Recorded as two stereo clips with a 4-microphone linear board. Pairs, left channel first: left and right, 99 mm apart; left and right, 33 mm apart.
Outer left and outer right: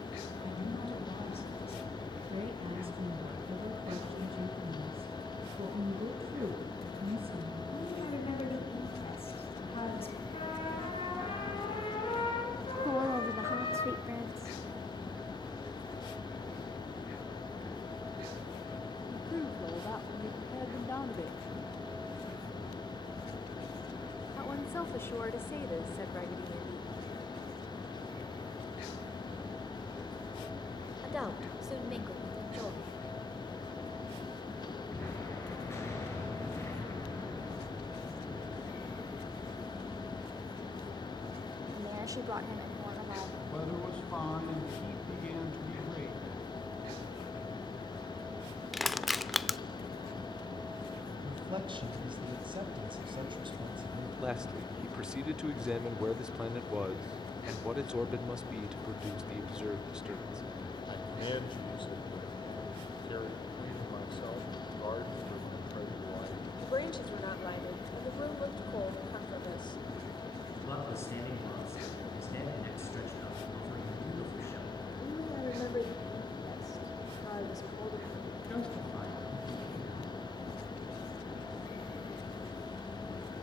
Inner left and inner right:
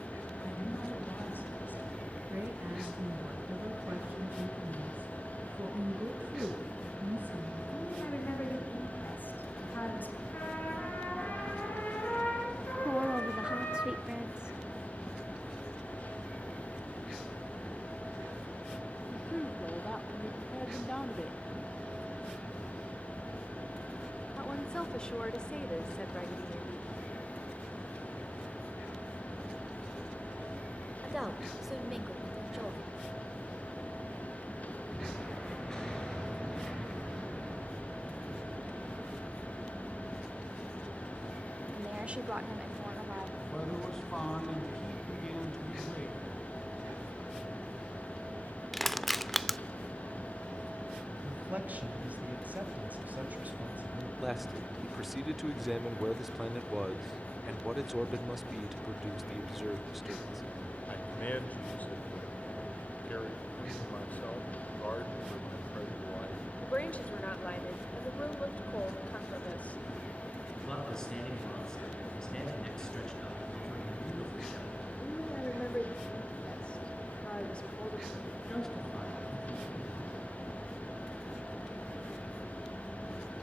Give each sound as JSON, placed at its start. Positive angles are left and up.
{"t": 0.4, "sound": "a woman speaking", "side_deg": 80, "distance_m": 8.0}
{"t": 2.3, "sound": "a woman speaking", "side_deg": -70, "distance_m": 7.0}
{"t": 7.7, "sound": "a woman speaking", "side_deg": 70, "distance_m": 5.5}
{"t": 10.3, "sound": "a trumpet", "side_deg": 70, "distance_m": 9.5}
{"t": 12.8, "sound": "a woman speaking", "side_deg": -30, "distance_m": 0.8}
{"t": 19.1, "sound": "a woman speaking", "side_deg": 25, "distance_m": 0.8}
{"t": 24.4, "sound": "a woman speaking", "side_deg": 25, "distance_m": 1.6}
{"t": 31.0, "sound": "a woman speaking", "side_deg": -5, "distance_m": 2.0}
{"t": 34.9, "sound": "an explosion", "side_deg": 25, "distance_m": 9.0}
{"t": 41.7, "sound": "a woman speaking", "side_deg": -35, "distance_m": 1.3}
{"t": 43.4, "sound": "a man speaking", "side_deg": 10, "distance_m": 4.0}
{"t": 48.7, "sound": "crushing", "side_deg": 0, "distance_m": 0.7}
{"t": 51.2, "sound": "a man speaking", "side_deg": -55, "distance_m": 2.5}
{"t": 54.2, "sound": "a man speaking", "side_deg": -10, "distance_m": 0.8}
{"t": 60.9, "sound": "a man speaking", "side_deg": 55, "distance_m": 2.0}
{"t": 66.6, "sound": "a woman speaking", "side_deg": 50, "distance_m": 1.9}
{"t": 70.5, "sound": "a man speaking", "side_deg": 25, "distance_m": 6.5}
{"t": 75.0, "sound": "a woman speaking", "side_deg": 35, "distance_m": 1.6}
{"t": 78.5, "sound": "a man speaking", "side_deg": 10, "distance_m": 5.5}